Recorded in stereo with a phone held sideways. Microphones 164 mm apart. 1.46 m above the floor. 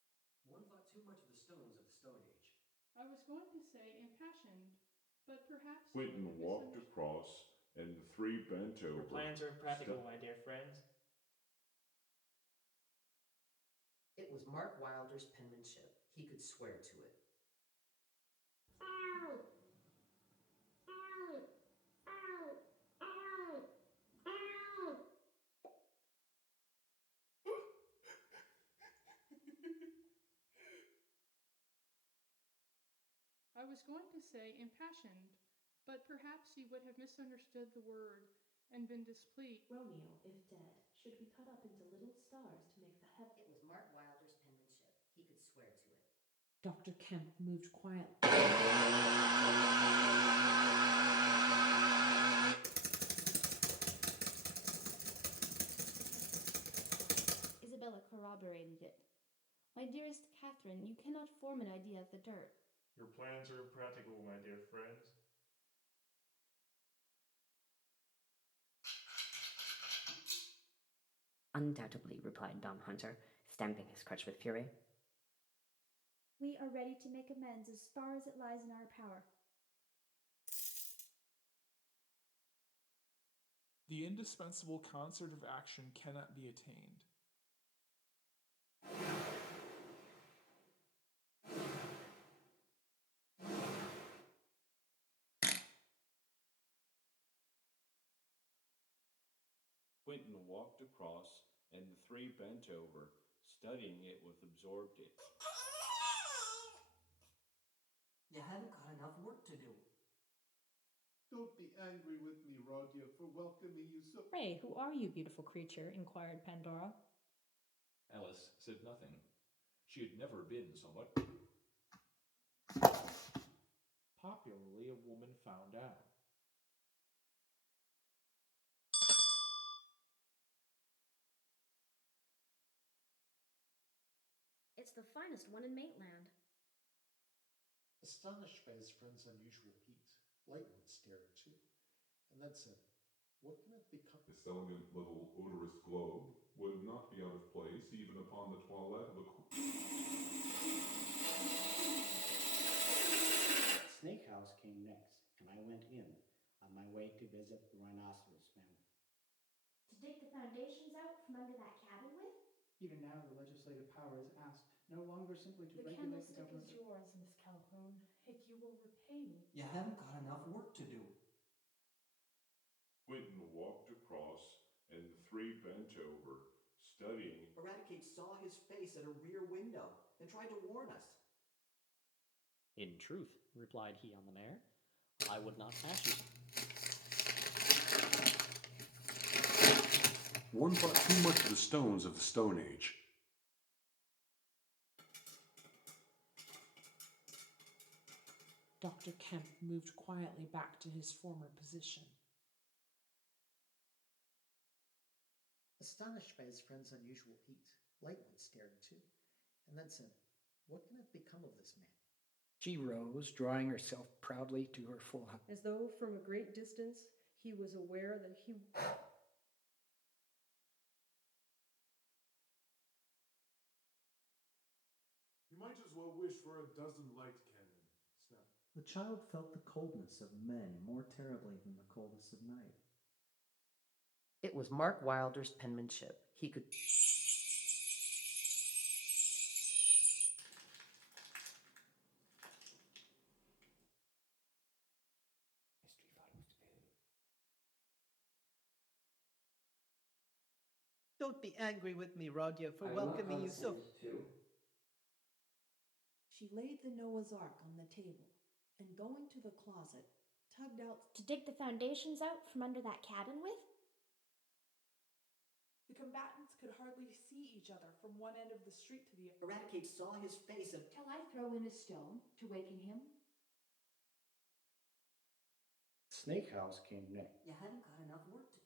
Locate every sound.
0.4 s a man speaking: 5° left (ahead or behind), 9 m; by 2.6 s 15° left (ahead or behind), 10 m
3.0 s a woman speaking: 80° right, 3 m
5.9 s a man speaking: 75° left (ahead or behind), 1.2 m
8.9 s a man speaking: 40° left (ahead or behind), 3.5 m
14.2 s a woman speaking: 85° left, 6 m
18.7 s a cat meowing: 5° right (ahead or behind), 5.5 m
25.6 s a pop: 65° left (ahead or behind), 1.8 m
27.4 s a giggle: 50° left (ahead or behind), 1.8 m
33.5 s a woman speaking: 80° right, 1.1 m
39.7 s a woman speaking: centre (ahead or behind), 5 m
43.4 s a woman speaking: 60° left (ahead or behind), 6.5 m
46.6 s a woman speaking: 55° right (ahead or behind), 1.1 m
48.2 s a blender: 25° right (ahead or behind), 1.4 m
52.6 s typing on a keyboard: 75° right (ahead or behind), 1.2 m
57.6 s a woman speaking: 40° left (ahead or behind), 0.7 m
63.0 s a man speaking: 80° left, 5 m
68.8 s breathing: 20° left (ahead or behind), 8.5 m
71.5 s a man speaking: 5° left (ahead or behind), 1.0 m
76.4 s a woman speaking: 60° right (ahead or behind), 0.6 m
80.5 s a dropped coin: 45° left (ahead or behind), 1.0 m
83.9 s a man speaking: 35° left (ahead or behind), 0.7 m
88.8 s a whoosh: 85° left, 5.5 m
95.4 s a camera shutter: 70° left (ahead or behind), 0.8 m
100.1 s a man speaking: 40° left (ahead or behind), 1.5 m
105.2 s a baby crying: 25° left (ahead or behind), 2.5 m
108.3 s a man speaking: 20° left (ahead or behind), 6.5 m
111.3 s a man speaking: 25° left (ahead or behind), 2.5 m
114.3 s a woman speaking: 40° left (ahead or behind), 0.8 m
118.1 s a man speaking: 60° left (ahead or behind), 3.5 m
121.2 s a thud: 20° left (ahead or behind), 0.8 m
124.2 s a man speaking: 45° right (ahead or behind), 1.0 m
128.9 s a bell: 30° left (ahead or behind), 0.8 m
134.8 s a woman speaking: 80° left, 1.0 m
138.0 s a man speaking: 50° right (ahead or behind), 2.5 m
144.3 s a man speaking: 55° left (ahead or behind), 5 m
149.5 s sawing: 50° right (ahead or behind), 3 m
153.9 s a man speaking: 75° right (ahead or behind), 3.5 m
159.9 s a woman speaking: 20° left (ahead or behind), 9 m
162.8 s a man speaking: 50° left (ahead or behind), 8 m
165.7 s a woman speaking: 70° left (ahead or behind), 6 m
169.5 s a man speaking: 45° left (ahead or behind), 8.5 m
173.1 s a man speaking: 70° left (ahead or behind), 7 m
177.6 s a man speaking: 55° left (ahead or behind), 3.5 m
182.8 s a man speaking: 40° left (ahead or behind), 0.7 m
185.2 s crumpling: 65° left (ahead or behind), 0.7 m
190.5 s a man speaking: 15° left (ahead or behind), 1.2 m
195.0 s a pop: 55° left (ahead or behind), 3.5 m
198.8 s a woman speaking: 35° right (ahead or behind), 1.1 m
205.8 s a man speaking: 70° left (ahead or behind), 1.3 m
212.6 s a man speaking: 10° left (ahead or behind), 0.9 m
215.5 s a woman speaking: 60° right (ahead or behind), 1.2 m
218.7 s breathing: 70° left (ahead or behind), 1.0 m
225.5 s a man speaking: 35° left (ahead or behind), 3.5 m
228.8 s a man speaking: 40° left (ahead or behind), 1.3 m
234.4 s a woman speaking: 10° left (ahead or behind), 0.8 m
236.7 s a drill: 75° right (ahead or behind), 1.8 m
240.4 s crumpling: 15° right (ahead or behind), 4 m
245.8 s whispering: 55° right (ahead or behind), 0.7 m
251.2 s a man speaking: centre (ahead or behind), 1.0 m
252.8 s a man speaking: 25° left (ahead or behind), 7 m
256.3 s a woman speaking: 60° right (ahead or behind), 1.6 m
261.1 s a woman speaking: 35° right (ahead or behind), 0.9 m
265.9 s a woman speaking: 45° left (ahead or behind), 2 m
269.4 s a man speaking: 85° right, 3 m
270.9 s a woman speaking: 90° left, 5 m
276.1 s a man speaking: 85° right, 1.6 m
277.4 s a man speaking: 20° left (ahead or behind), 8.5 m